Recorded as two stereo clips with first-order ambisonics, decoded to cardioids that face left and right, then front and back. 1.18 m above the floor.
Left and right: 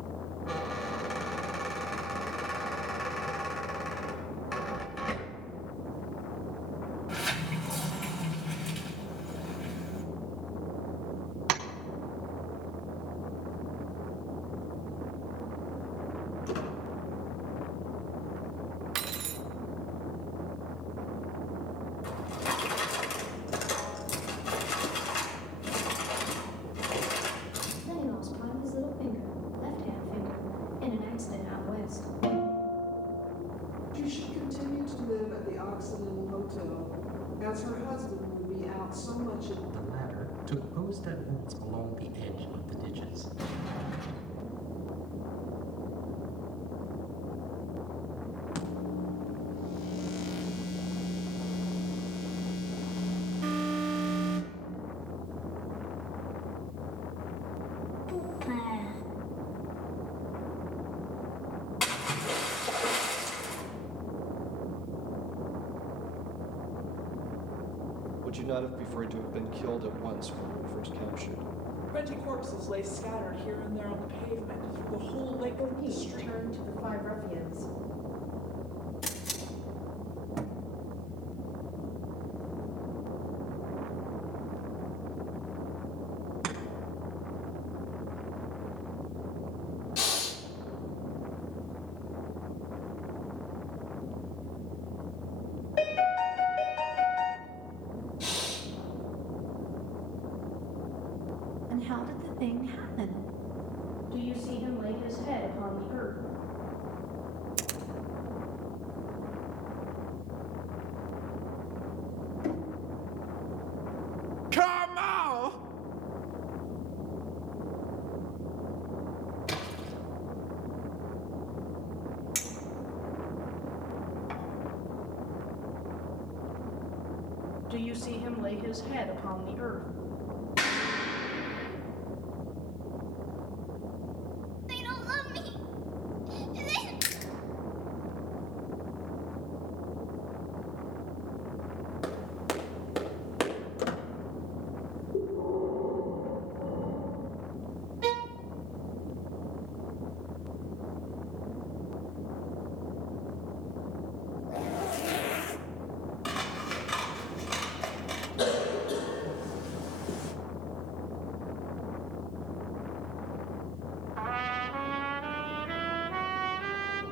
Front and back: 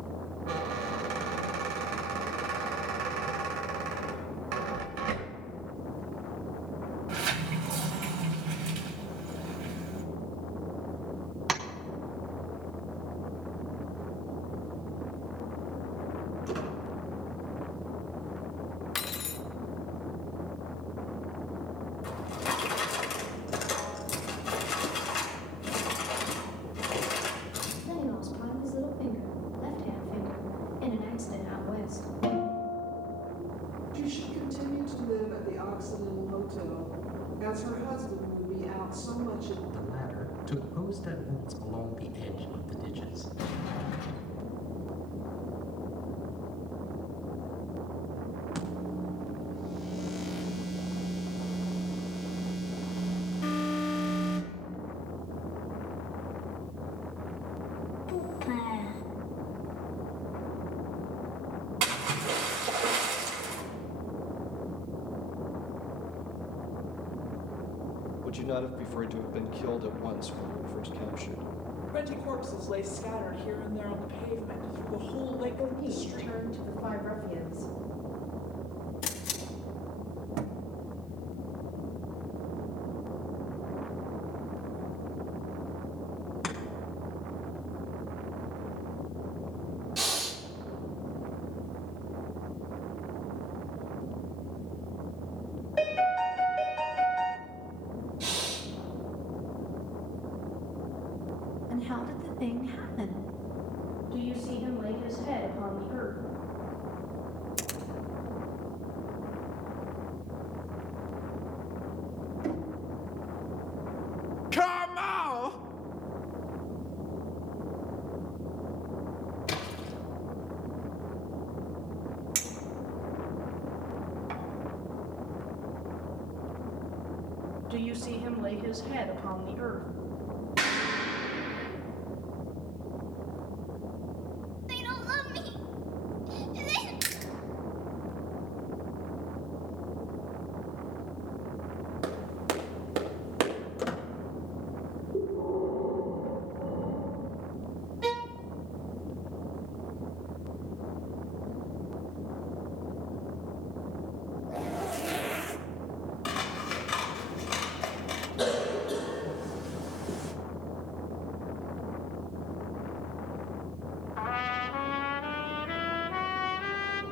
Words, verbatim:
As her husband would be out so much of the latter took post at once along the edge of the ditches. Would you not have preferred to have been killed at once when we were first captured? Twenty corpses lay scattered here and there on the pavement through the whole length of the street. Turned to the five ruffians. How did the thing happen? Do you see him lay his head upon the earth? Come on! Do you see him lay his head upon the earth?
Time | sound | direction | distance
0.5 | a squeak | 165° left | 3.5 m
7.1 | a sliding door | 165° left | 2.0 m
11.5 | tapping | 110° right | 1.0 m
16.5 | a squeak | 100° left | 3 m
18.9 | cutlery clinking | 55° right | 0.5 m
22.0 | a drawer | 55° left | 2.5 m
27.9 | a woman speaking | 50° left | 6 m
32.2 | a guitar | 70° left | 5.5 m
33.9 | a woman speaking | 145° left | 2.5 m
39.7 | a man speaking | 75° right | 2.5 m
43.4 | a sliding door | 10° left | 1.3 m
48.5 | a microwave | 90° left | 1.5 m
53.4 | an alarm | 40° right | 2 m
58.1 | a child speaking | 30° left | 1.5 m
61.8 | a splash | 150° left | 5.5 m
68.2 | a man speaking | 40° right | 1.2 m
71.9 | a woman speaking | 40° left | 3.5 m
75.4 | a woman speaking | 55° left | 4 m
79.0 | a camera shutter | 25° left | 2.5 m
80.4 | a thud | 160° right | 1.0 m
86.4 | chopping | 65° right | 1.7 m
90.0 | breathing | 105° left | 1.7 m
95.8 | a piano | 85° left | 1.4 m
98.2 | breathing | 130° left | 6 m
101.7 | a woman speaking | 75° right | 1.2 m
104.1 | a woman speaking | 80° left | 3 m
107.6 | a finger snap | 85° right | 0.7 m
112.4 | knocking | 125° left | 1.6 m
114.5 | a shout | 80° right | 0.6 m
119.5 | a splash | 25° left | 3.5 m
122.3 | a clink | 165° left | 2.5 m
127.7 | a woman speaking | 140° left | 1.9 m
130.6 | an explosion | 115° left | 6 m
134.7 | crying | 155° right | 0.7 m
137.0 | chewing | 115° left | 0.8 m
142.0 | a clap | 165° left | 1.9 m
143.8 | a squeak | 75° left | 1.0 m
145.1 | breathing | 95° left | 4 m
148.0 | a violin | 110° right | 0.7 m
154.5 | a zipper | 95° left | 0.7 m
156.2 | scissors | 15° left | 1.0 m
158.4 | a cough | 80° left | 1.3 m
164.2 | a trumpet | 25° right | 1.3 m